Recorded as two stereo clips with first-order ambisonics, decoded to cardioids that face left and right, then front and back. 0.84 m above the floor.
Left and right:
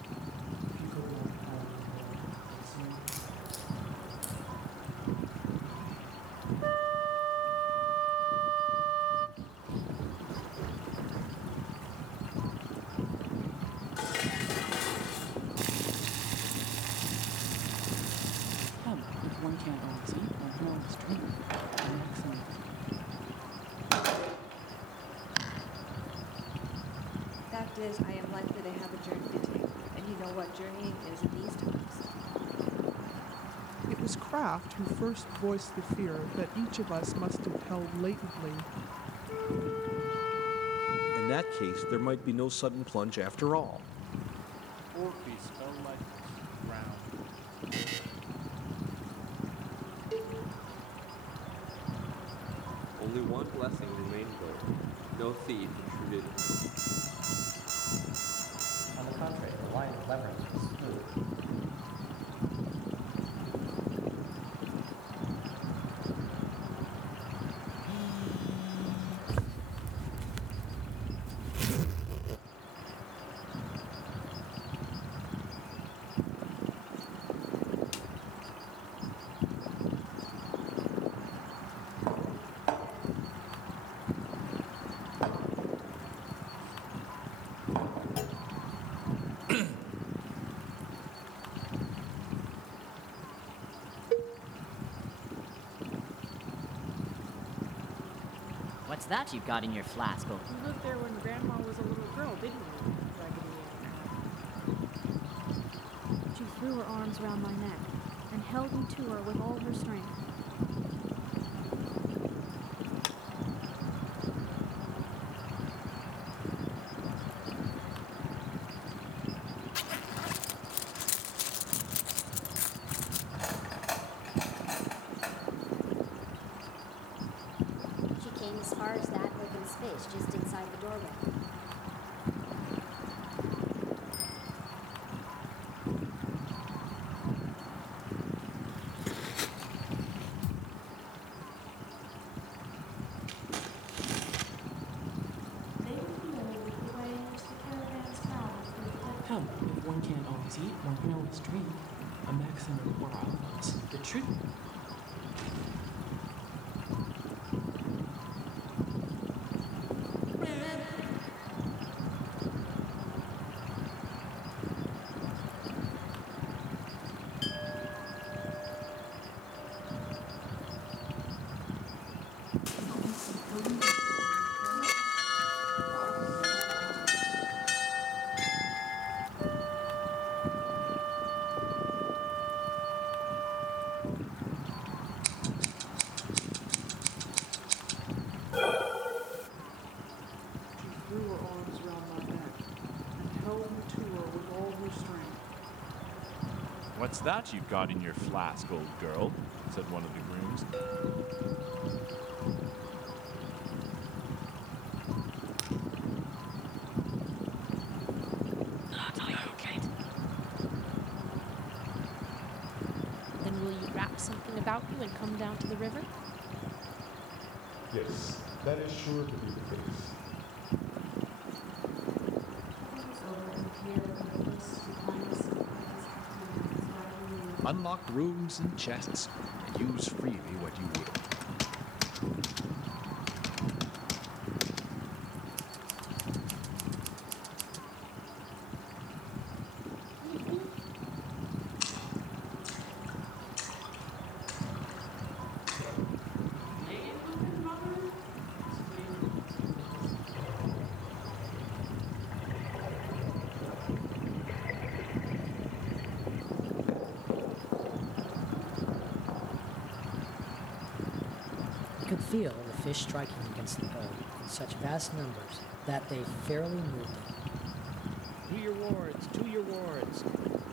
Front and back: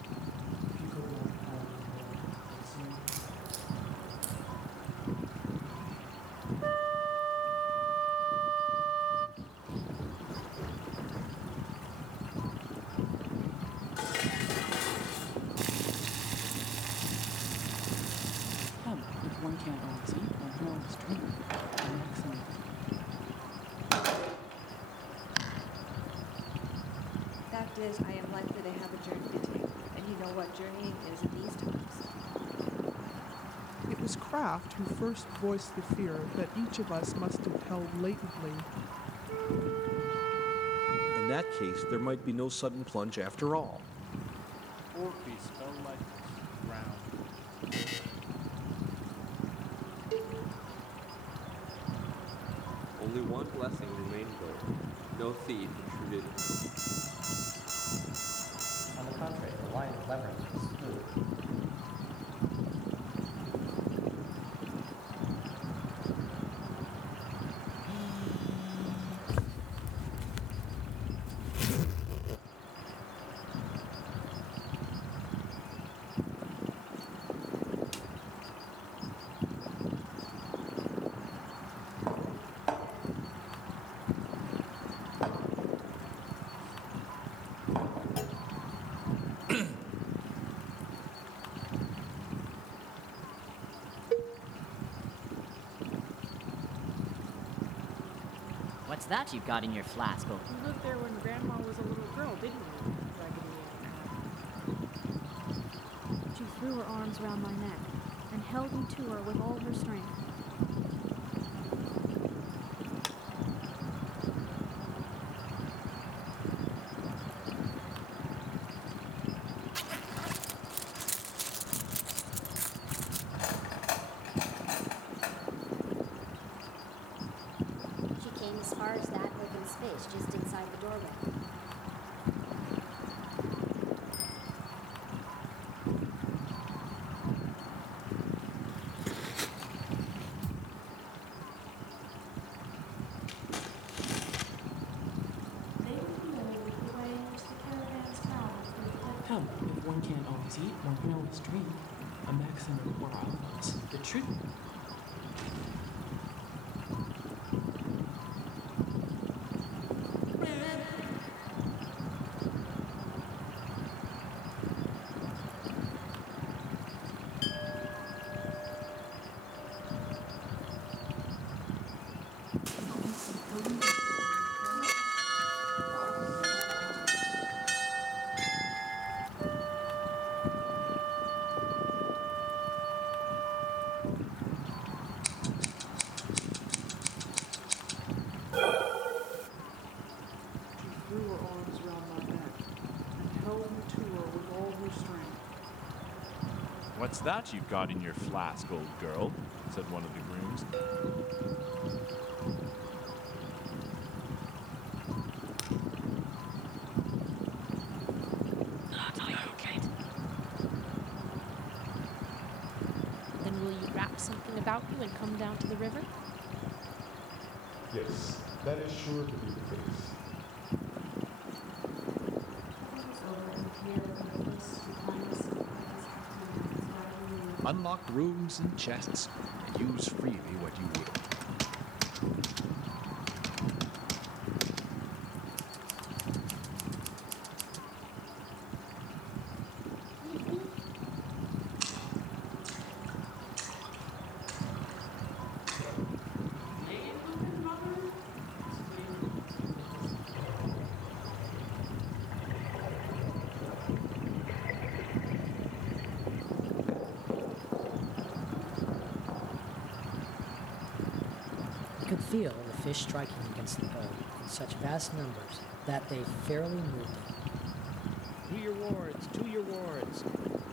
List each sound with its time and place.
0.8 s a man speaking: 85° right, 5 m
3.1 s a crack: straight behind, 6 m
6.6 s a flute: 125° right, 0.7 m
9.4 s footsteps: 100° right, 1.1 m
14.0 s dishes clattering: 40° left, 1.6 m
15.6 s boiling: 120° right, 3 m
18.8 s a woman speaking: 80° right, 1.6 m
21.5 s a door slam: 130° right, 4.5 m
27.5 s a woman speaking: 25° left, 2 m
33.9 s a woman speaking: 70° right, 0.6 m
39.3 s a flute: 150° left, 1.4 m
41.1 s a man speaking: 85° left, 0.7 m
44.9 s a man speaking: 75° right, 1.7 m
47.7 s a buzzer: 65° right, 3 m
50.1 s a cowbell: 170° right, 4.5 m
53.0 s a man speaking: 120° right, 2 m
56.4 s an alarm clock: 105° right, 6.5 m
59.0 s a man speaking: 100° right, 5.5 m
67.8 s a phone buzzing: 70° left, 1.8 m
69.3 s a zipper: 40° right, 0.6 m
77.9 s a snare drum: 95° left, 0.7 m
82.1 s dishes clattering: 110° right, 4 m
88.2 s a clunk: 55° left, 1.2 m
89.5 s throat clearing: 120° right, 0.7 m
94.1 s a cowbell: 125° right, 0.5 m
98.9 s a man speaking: 165° right, 0.8 m
100.5 s a woman speaking: 140° right, 1.7 m
106.3 s a woman speaking: 110° right, 0.7 m
113.0 s a clap: 80° left, 1.5 m
119.8 s a zipper: 100° left, 0.9 m
123.3 s cutlery clinking: 5° left, 3.5 m
128.2 s a woman speaking: 160° left, 2.5 m
134.1 s a bicycle bell: 45° left, 2 m
138.7 s footsteps: 85° right, 0.8 m; by 140.3 s 100° left, 1.5 m
140.4 s a thud: 110° left, 3.5 m
143.3 s crumpling: 65° right, 2.5 m
145.8 s a woman speaking: 175° left, 7.5 m
149.2 s a woman speaking: 30° right, 3 m
155.3 s an explosion: 130° right, 1.8 m
160.4 s singing: 5° left, 2.5 m
167.4 s a clink: 20° left, 5.5 m
172.7 s a chime: 115° left, 0.6 m
179.4 s a flute: 145° right, 1.1 m
185.2 s scissors: 95° right, 1.4 m
188.5 s breathing: 170° left, 0.7 m
190.8 s a woman speaking: 135° right, 2 m
197.0 s a man speaking: 65° right, 0.6 m
200.7 s a clink: 165° right, 3.5 m
205.6 s breaking glass: 80° right, 2.5 m
208.9 s whispering: 155° right, 1.5 m
213.4 s a woman speaking: 150° right, 0.6 m
217.9 s a man speaking: 75° left, 3.5 m
222.8 s a woman speaking: straight ahead, 8 m
227.6 s a man speaking: 155° left, 0.7 m
230.9 s typing on a keyboard: 140° left, 1.1 m
235.6 s scissors: 130° right, 0.6 m
240.2 s a child speaking: 85° right, 1.7 m
241.8 s a splash: 125° left, 7 m
246.8 s a woman speaking: 10° right, 8 m
250.3 s breathing: 30° left, 1.7 m
256.5 s knocking: 80° left, 10 m
262.0 s a man speaking: 155° right, 0.8 m
268.5 s a man speaking: 65° right, 0.6 m